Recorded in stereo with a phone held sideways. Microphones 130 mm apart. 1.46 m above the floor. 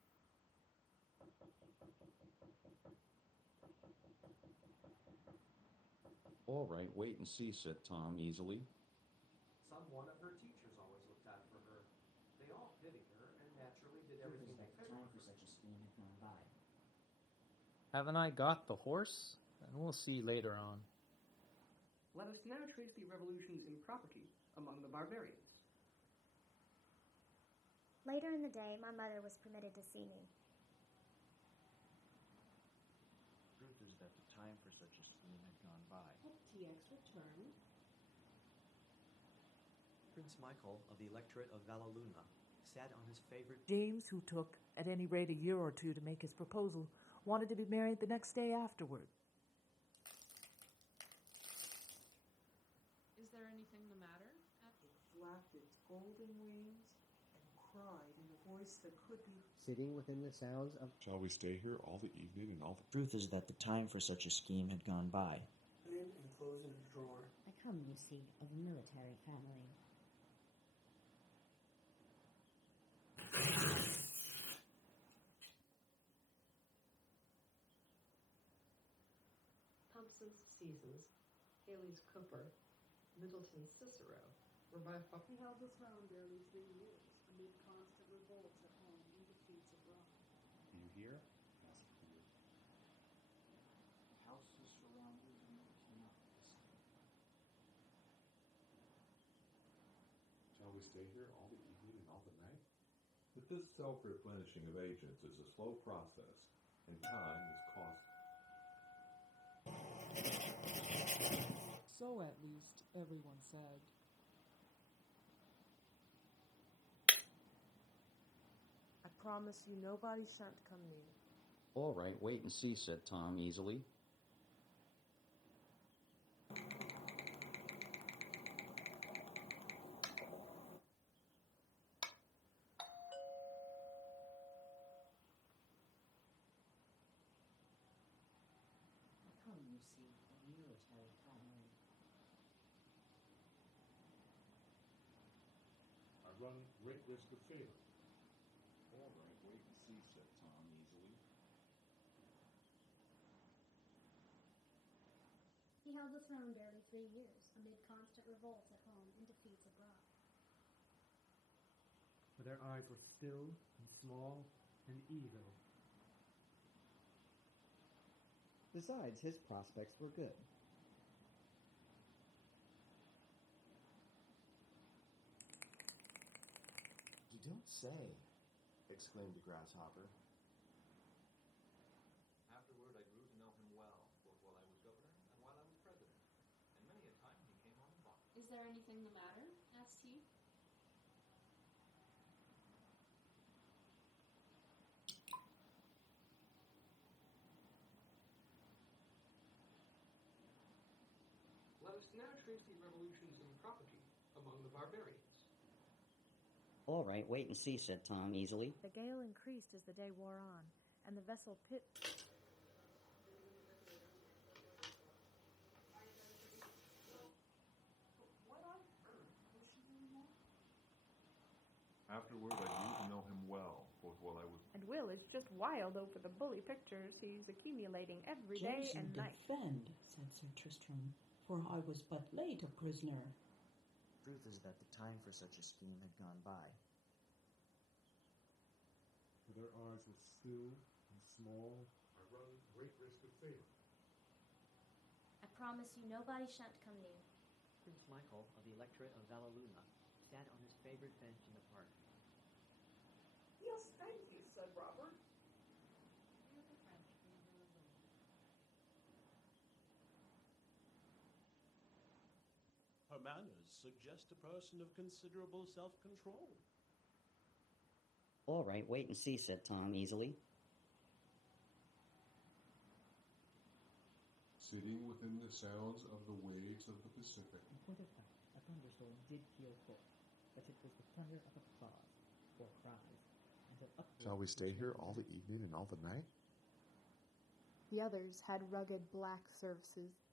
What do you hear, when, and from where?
1.2 s knocking: 10° right (ahead or behind), 5.5 m
6.5 s a man speaking: 45° right (ahead or behind), 0.7 m
9.6 s a man speaking: 25° left (ahead or behind), 4.5 m
14.2 s a man speaking: 40° left (ahead or behind), 2.0 m
17.9 s a man speaking: 35° left (ahead or behind), 0.5 m
22.1 s a man speaking: 15° right (ahead or behind), 2 m
28.1 s a woman speaking: 20° right (ahead or behind), 0.9 m
33.6 s a man speaking: 10° left (ahead or behind), 1.6 m
36.2 s a woman speaking: 35° right (ahead or behind), 1.8 m
40.2 s a man speaking: 5° right (ahead or behind), 1.4 m
43.7 s a woman speaking: 20° left (ahead or behind), 0.5 m
49.9 s a crack: 35° left (ahead or behind), 2.5 m
53.2 s a woman speaking: 5° right (ahead or behind), 1.7 m
54.8 s a woman speaking: 25° left (ahead or behind), 3 m
59.6 s a man speaking: 35° left (ahead or behind), 0.6 m
61.0 s a man speaking: 65° right (ahead or behind), 0.7 m
62.9 s a man speaking: 50° right (ahead or behind), 0.6 m
65.8 s a drawer: 20° left (ahead or behind), 2 m
67.5 s a woman speaking: 75° left (ahead or behind), 0.8 m
73.2 s tearing paper: 20° left (ahead or behind), 3 m
79.9 s a woman speaking: 10° right (ahead or behind), 3.5 m
85.3 s a woman speaking: 30° left (ahead or behind), 3.5 m
90.7 s a man speaking: 75° right (ahead or behind), 1.0 m
94.1 s a man speaking: 40° left (ahead or behind), 2 m
100.5 s a man speaking: 45° left (ahead or behind), 4 m
103.3 s a man speaking: 55° left (ahead or behind), 2 m
107.0 s a guitar: 55° left (ahead or behind), 2.5 m
109.7 s writing: 75° left (ahead or behind), 1.3 m
111.9 s a woman speaking: 40° right (ahead or behind), 0.7 m
117.1 s breaking glass: 10° right (ahead or behind), 0.7 m
119.0 s a woman speaking: 25° left (ahead or behind), 0.6 m
121.8 s a man speaking: 40° left (ahead or behind), 0.8 m
126.5 s typing on a keyboard: 50° left (ahead or behind), 0.9 m
130.0 s tapping: 35° left (ahead or behind), 1.4 m
132.8 s a doorbell: 10° right (ahead or behind), 2.0 m
139.2 s a woman speaking: centre (ahead or behind), 2.5 m
146.2 s a man speaking: 60° left (ahead or behind), 3.5 m
148.9 s a man speaking: 75° left (ahead or behind), 3 m
155.8 s a woman speaking: 35° left (ahead or behind), 3 m
162.4 s a man speaking: 15° left (ahead or behind), 1.4 m
168.7 s a man speaking: 70° left (ahead or behind), 0.5 m
175.4 s a finger snap: 15° left (ahead or behind), 0.6 m
177.3 s a man speaking: 35° left (ahead or behind), 1.7 m
182.5 s a man speaking: 10° left (ahead or behind), 4 m
188.3 s a woman speaking: 45° left (ahead or behind), 4.5 m
195.1 s dripping: 40° right (ahead or behind), 1.2 m
201.8 s a man speaking: 10° left (ahead or behind), 5 m
206.9 s a man speaking: 65° left (ahead or behind), 0.8 m
208.8 s a woman speaking: 20° left (ahead or behind), 0.5 m
211.9 s dishes clattering: 5° right (ahead or behind), 3 m
218.2 s a woman speaking: 20° right (ahead or behind), 4.5 m
220.4 s a squeak: 60° left (ahead or behind), 1.1 m
222.1 s a man speaking: 15° left (ahead or behind), 2 m
224.7 s a woman speaking: 15° right (ahead or behind), 1.0 m
228.6 s a woman speaking: 50° right (ahead or behind), 1.6 m
234.2 s a man speaking: 30° left (ahead or behind), 1.2 m
239.5 s a man speaking: 65° left (ahead or behind), 1.3 m
242.2 s a man speaking: 35° left (ahead or behind), 5 m
245.4 s a woman speaking: centre (ahead or behind), 2.5 m
247.9 s a man speaking: 10° right (ahead or behind), 1.3 m
253.6 s a woman speaking: 20° left (ahead or behind), 6.5 m
256.4 s a woman speaking: centre (ahead or behind), 6 m
263.1 s a man speaking: centre (ahead or behind), 1.3 m
268.5 s a man speaking: 70° left (ahead or behind), 0.7 m
274.6 s a man speaking: 45° right (ahead or behind), 1.9 m
277.7 s a man speaking: 65° left (ahead or behind), 0.8 m
284.2 s a man speaking: 35° left (ahead or behind), 0.7 m
287.9 s a woman speaking: 30° left (ahead or behind), 0.7 m